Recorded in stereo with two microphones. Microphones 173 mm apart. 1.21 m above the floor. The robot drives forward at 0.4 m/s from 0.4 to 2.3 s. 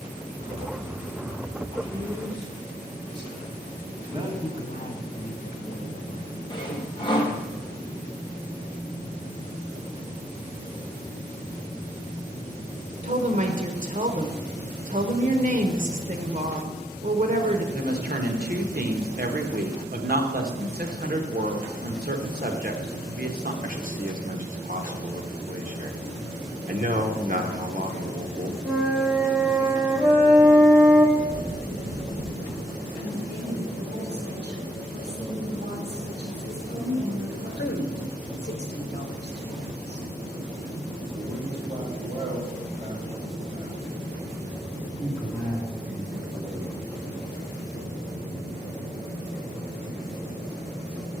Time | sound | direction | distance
1.8 | a man speaking | 30° right (ahead or behind) | 1.9 m
4.4 | a man speaking | 50° left (ahead or behind) | 0.8 m
6.5 | sawing | 30° left (ahead or behind) | 1.4 m
13.0 | a woman speaking | 50° right (ahead or behind) | 0.8 m
17.7 | a woman speaking | 60° right (ahead or behind) | 1.0 m
23.6 | a man speaking | 50° right (ahead or behind) | 1.0 m
28.6 | a flute | 5° right (ahead or behind) | 0.9 m
31.2 | footsteps | 40° right (ahead or behind) | 1.9 m
33.0 | a woman speaking | 65° right (ahead or behind) | 4.5 m
37.3 | a woman speaking | 65° left (ahead or behind) | 0.9 m
41.1 | a man speaking | 30° right (ahead or behind) | 2.5 m
45.0 | a man speaking | 5° left (ahead or behind) | 2.5 m